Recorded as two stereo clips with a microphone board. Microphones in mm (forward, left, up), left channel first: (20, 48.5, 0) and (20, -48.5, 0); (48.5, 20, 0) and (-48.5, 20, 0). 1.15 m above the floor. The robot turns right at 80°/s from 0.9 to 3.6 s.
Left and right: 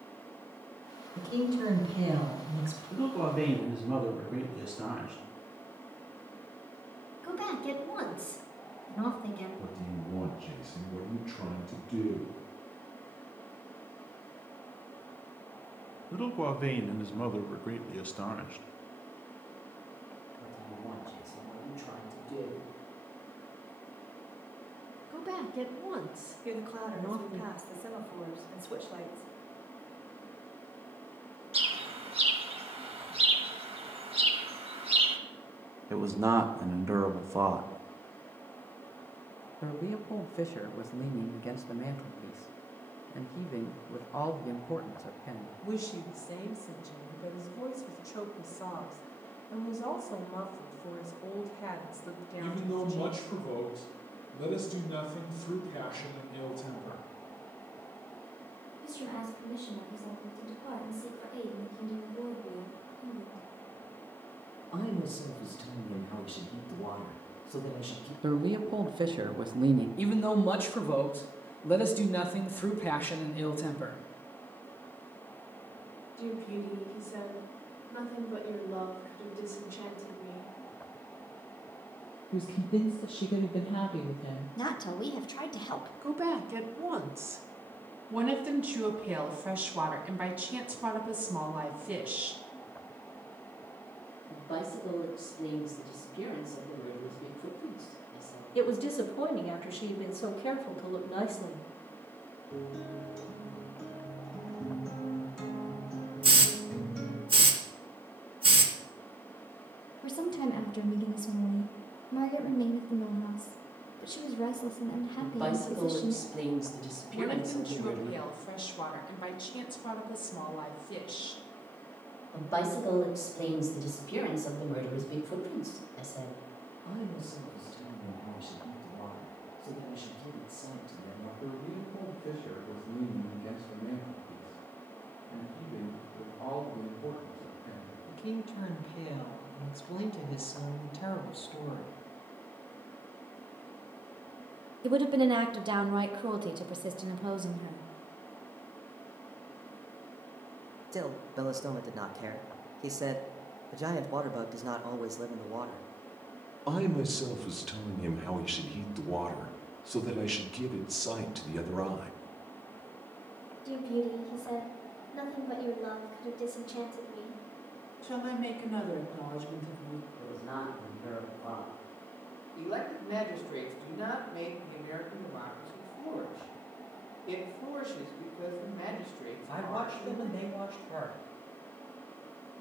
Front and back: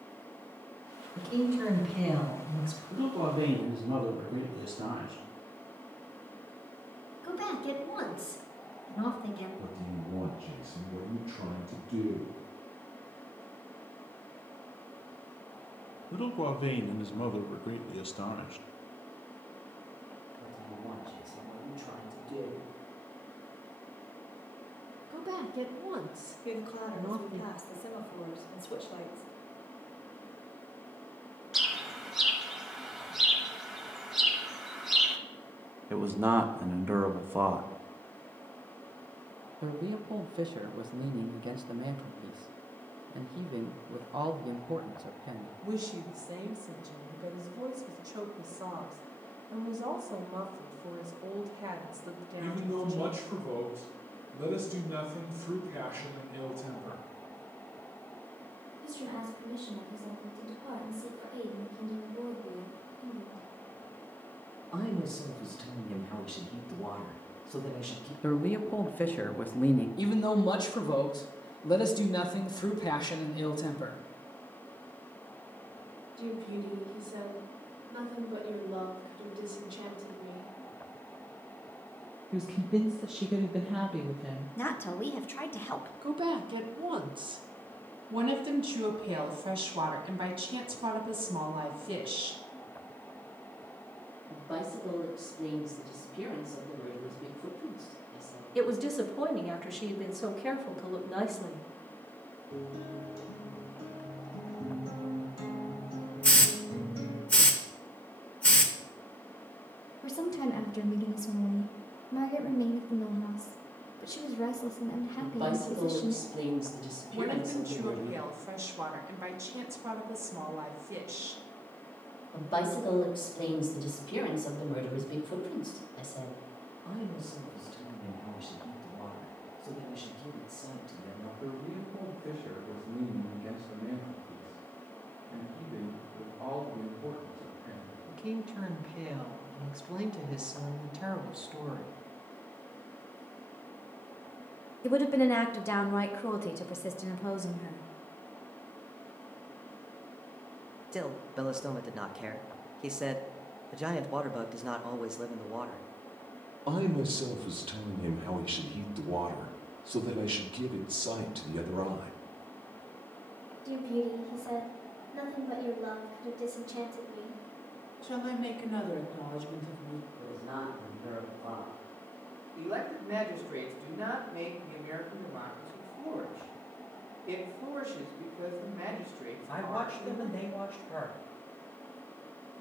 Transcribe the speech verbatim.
The king turned pale and looks... Philip Vane and his mother were greatly astonished. Go back at once. And off they get. What do you want, Jason? What are you trying to do? Little Gauvain and his mother were greatly astonished. What do you want, Jason? What are you trying to do? Go back at once. Hear the clatter as we pass the semaphores and switch lights. It was not an endurable thought. Sir Leopold Fisher was leaning against the mantelpiece and heaving with all the importance of pen. Wish he was saying something, but his voice was choked with sobs and was also muffled, for his old hat had slipped down. Even though much provoked, let us do nothing through passion and ill temper. Mister asked permission of his uncle to depart and seek for aid in the kingdom of Borgward, England. I myself was telling him how he should heat the water, so that I should keep... Sir Leopold Fisher was leaning. Even though much provoked, let us do nothing through passion and ill temper. Dear beauty, he said, nothing but your love could have disenchanted me. He was convinced that she could have been happy with him. Not till we have tried to help. Go back at once. One of them drew a pail of fresh water and by chance brought up a small live fish. The bicycle explains the disappearance of the river's big footprints, I said. It was disappointing after she had been so careful to look nicely. For some time after meeting us only, Margaret remained at the mill house, but she was restless and unhappy in her position. Explains the disappearance of the river. One of them drew a pail of fresh water and by chance brought up a small live fish. A bicycle explains the disappearance of the murderer's big footprints, I said. I myself was telling him how I should eat the water, so that I should give its sight to them. Sir Leopold Fisher was leaning against the mantelpiece, and heaving with all the importance of pen. The king turned pale and explained to his son a terrible story. It would have been an act of downright cruelty to persist in opposing her. Still, Belostoma did not care. He said, the giant water bug does not always live in the water. I myself was telling him how he should heat the water, so that I should give its sight to the other eye. Dear beauty, he said, nothing but your love could have disenchanted me. Shall I make another acknowledgement of me? It was not an American thought. Elected magistrates do not make the American democracy flourish. It flourishes because the magistrates... I watched them and they watched her.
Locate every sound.
1.1 s a woman speaking: 150° right, 3.5 m; by 2.8 s 15° right, 3.5 m
2.9 s a man speaking: 130° left, 2.5 m; by 5.2 s 175° right, 2.5 m
7.2 s a woman speaking: 20° left, 1.9 m
9.6 s a man speaking: 175° left, 1.4 m
16.1 s a man speaking: 15° left, 0.6 m
20.4 s a man speaking: 150° left, 2.5 m
25.1 s a woman speaking: 160° right, 0.6 m
26.4 s a woman speaking: 20° right, 1.2 m
31.5 s a bird: 95° right, 0.9 m
35.9 s a man speaking: 130° right, 0.5 m
39.6 s a man speaking: 145° left, 0.6 m
45.6 s a woman speaking: 140° left, 1.2 m
52.4 s a man speaking: 115° left, 3 m
58.8 s a woman speaking: 135° left, 4 m
64.7 s a man speaking: 80° left, 3.5 m
68.2 s a man speaking: 70° right, 0.7 m
70.0 s a man speaking: 25° left, 1.0 m
76.2 s a woman speaking: 150° left, 3 m
82.3 s a woman speaking: 95° left, 0.7 m
84.6 s a woman speaking: 60° left, 0.7 m
86.0 s a woman speaking: 150° right, 0.8 m
88.1 s a woman speaking: 165° right, 1.6 m
94.3 s a woman speaking: 95° left, 2.5 m
98.5 s a woman speaking: 90° left, 1.4 m
102.5 s a guitar: 175° left, 2.5 m
106.2 s a hiss: 75° right, 0.9 m
110.0 s a woman speaking: 50° left, 1.2 m
115.2 s a woman speaking: 175° left, 2.5 m
117.1 s a woman speaking: 120° left, 1.3 m
122.3 s a woman speaking: 35° left, 2 m
126.8 s a man speaking: 85° left, 4 m
131.4 s a man speaking: 120° left, 1.7 m
138.1 s a woman speaking: 100° left, 1.1 m
144.8 s a woman speaking: 60° right, 0.6 m
150.9 s a man speaking: 105° right, 0.6 m
156.7 s a man speaking: straight behind, 1.2 m
163.7 s a woman speaking: 130° left, 3 m
168.0 s a woman speaking: 30° left, 2.5 m
170.2 s a man speaking: 160° left, 2.5 m
172.5 s a man speaking: 115° left, 3 m
179.5 s a man speaking: 65° left, 3.5 m